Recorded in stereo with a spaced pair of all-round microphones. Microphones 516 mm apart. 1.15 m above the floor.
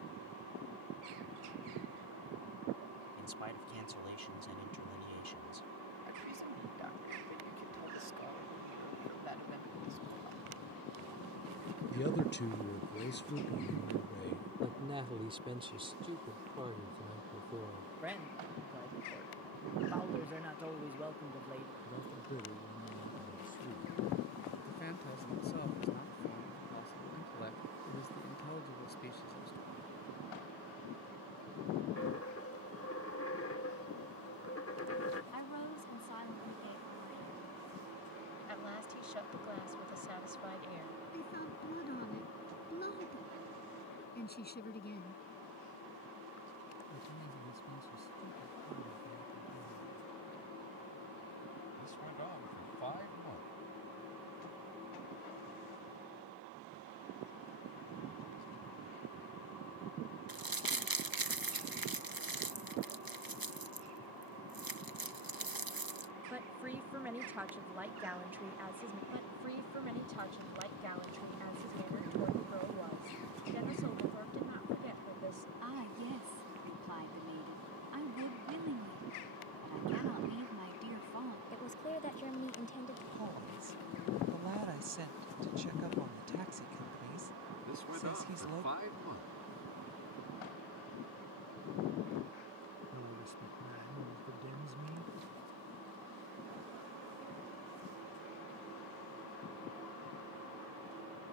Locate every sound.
3.2 s a man speaking: 65° right (ahead or behind)
6.0 s a man speaking: 80° right
11.9 s a man speaking: 20° left (ahead or behind)
14.6 s a man speaking: 10° right (ahead or behind)
18.0 s a man speaking: 5° right (ahead or behind)
21.9 s a man speaking: 15° left (ahead or behind)
24.6 s a man speaking: 20° left (ahead or behind)
32.0 s a dropped coin: 25° left (ahead or behind)
35.3 s a woman speaking: 40° left (ahead or behind)
38.5 s a woman speaking: 80° left
41.1 s a woman speaking: 20° left (ahead or behind)
46.9 s a man speaking: 40° left (ahead or behind)
51.8 s a man speaking: 50° right (ahead or behind)
60.3 s crumpling: 40° right (ahead or behind)
66.3 s a woman speaking: 5° right (ahead or behind)
69.1 s a woman speaking: 75° right (ahead or behind)
75.6 s a woman speaking: 40° right (ahead or behind)
81.5 s a woman speaking: 15° left (ahead or behind)
83.1 s a woman speaking: 55° right (ahead or behind)
87.7 s a man speaking: 35° right (ahead or behind)
92.9 s a man speaking: 30° right (ahead or behind)